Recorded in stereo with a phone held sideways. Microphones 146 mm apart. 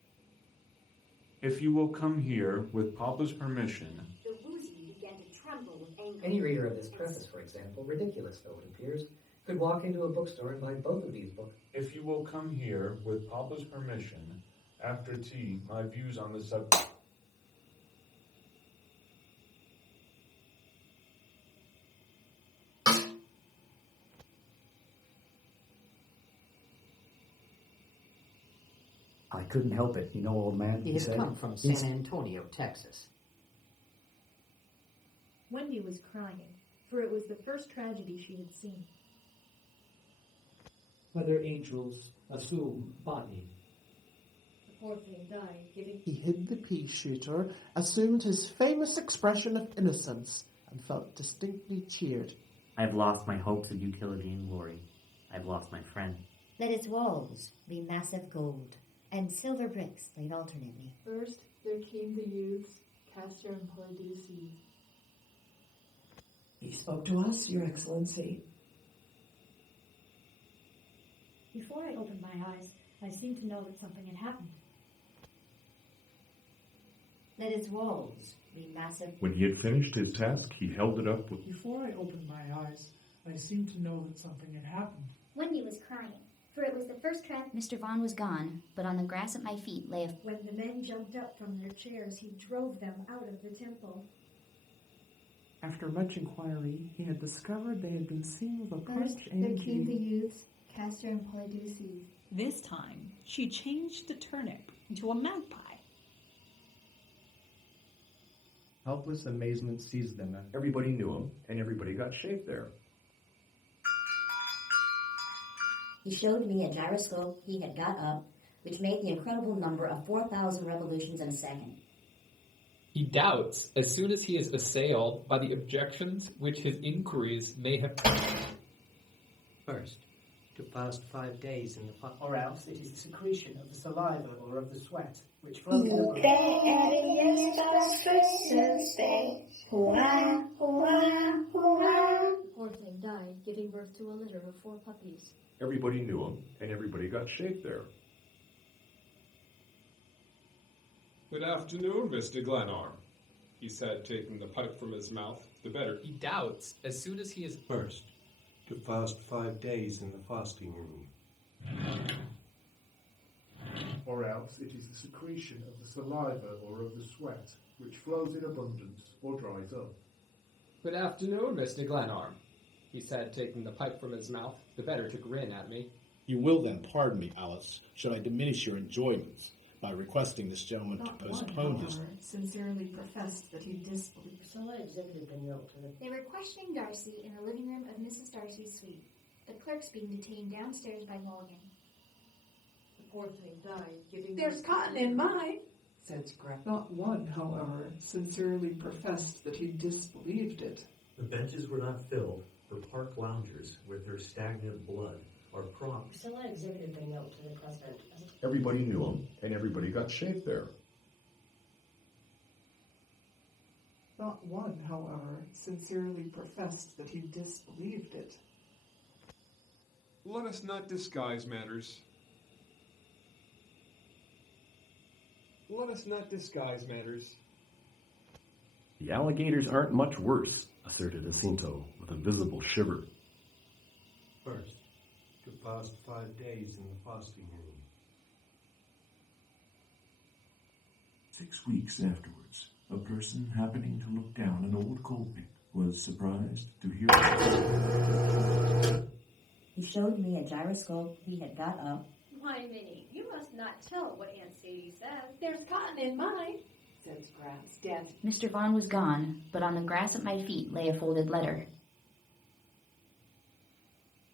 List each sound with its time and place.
1.4 s a man speaking: 5° right (ahead or behind), 1.0 m
4.2 s a woman speaking: 75° right (ahead or behind), 3 m
6.2 s a man speaking: 50° right (ahead or behind), 2.5 m
11.7 s a man speaking: 75° right (ahead or behind), 3 m
16.7 s breaking glass: 55° right (ahead or behind), 2.5 m
22.9 s a snare drum: 25° right (ahead or behind), 2 m
29.3 s a man speaking: 25° right (ahead or behind), 0.7 m
30.8 s a man speaking: 30° left (ahead or behind), 1.1 m
35.5 s a woman speaking: 65° right (ahead or behind), 1.4 m
41.1 s a man speaking: 55° right (ahead or behind), 1.3 m
44.7 s a woman speaking: 70° right (ahead or behind), 2.5 m
46.1 s a woman speaking: 30° right (ahead or behind), 0.5 m
52.8 s a man speaking: 10° right (ahead or behind), 1.0 m
56.6 s a woman speaking: 60° left (ahead or behind), 0.7 m
61.0 s a woman speaking: 40° right (ahead or behind), 2 m
66.6 s a woman speaking: 35° right (ahead or behind), 1.8 m
71.5 s a woman speaking: 45° right (ahead or behind), 1.0 m
77.4 s a woman speaking: 60° right (ahead or behind), 1.7 m
79.2 s a man speaking: 10° right (ahead or behind), 0.7 m
81.5 s a woman speaking: 70° right (ahead or behind), 2.5 m
85.3 s a woman speaking: 70° right (ahead or behind), 1.9 m
87.5 s a woman speaking: centre (ahead or behind), 0.6 m
90.2 s a woman speaking: 70° right (ahead or behind), 1.6 m
95.6 s a woman speaking: 15° right (ahead or behind), 0.7 m
98.9 s a woman speaking: 65° left (ahead or behind), 1.1 m
102.3 s a woman speaking: 45° left (ahead or behind), 0.5 m
108.8 s a man speaking: 5° left (ahead or behind), 0.9 m
110.5 s a man speaking: 15° right (ahead or behind), 0.9 m
113.8 s a doorbell: 15° right (ahead or behind), 1.6 m
116.0 s a woman speaking: 75° right (ahead or behind), 1.6 m
123.0 s a man speaking: 40° right (ahead or behind), 0.9 m
128.0 s a door slam: 75° right (ahead or behind), 3 m
129.7 s a man speaking: 5° right (ahead or behind), 1.1 m
132.2 s a man speaking: 40° right (ahead or behind), 2.5 m
135.7 s singing: 65° right (ahead or behind), 0.8 m
142.4 s a woman speaking: 30° right (ahead or behind), 1.1 m
145.6 s a man speaking: 10° right (ahead or behind), 1.0 m
151.3 s a man speaking: 50° right (ahead or behind), 1.3 m
156.0 s a man speaking: centre (ahead or behind), 1.0 m
157.7 s a man speaking: 45° right (ahead or behind), 1.1 m
161.6 s a drawer: 40° right (ahead or behind), 1.1 m
164.1 s a man speaking: 60° right (ahead or behind), 1.5 m
170.8 s a man speaking: 30° right (ahead or behind), 0.6 m
176.3 s a man speaking: 55° right (ahead or behind), 0.6 m
181.0 s a woman speaking: 75° right (ahead or behind), 1.8 m
184.4 s a woman speaking: 75° right (ahead or behind), 2.5 m
186.0 s a woman speaking: 75° right (ahead or behind), 1.7 m
193.0 s a woman speaking: 45° right (ahead or behind), 2.0 m
194.4 s a woman speaking: 75° right (ahead or behind), 2.0 m
196.7 s a woman speaking: 70° right (ahead or behind), 2.5 m
201.2 s a man speaking: 70° right (ahead or behind), 3.5 m
206.1 s a woman speaking: 50° right (ahead or behind), 2.5 m
208.4 s a man speaking: 30° left (ahead or behind), 1.0 m
214.2 s a woman speaking: 60° right (ahead or behind), 2.0 m
220.2 s a man speaking: centre (ahead or behind), 0.6 m
225.7 s a man speaking: 55° left (ahead or behind), 0.6 m
229.0 s a man speaking: 10° right (ahead or behind), 0.7 m
234.4 s a man speaking: 45° right (ahead or behind), 1.8 m
241.3 s a man speaking: 15° right (ahead or behind), 1.6 m
247.1 s a drill: 80° right, 3 m
249.8 s a woman speaking: 15° right (ahead or behind), 2 m
252.3 s a woman speaking: 60° right (ahead or behind), 2.5 m
255.4 s a woman speaking: 75° right (ahead or behind), 3 m
258.2 s a woman speaking: 10° right (ahead or behind), 1.0 m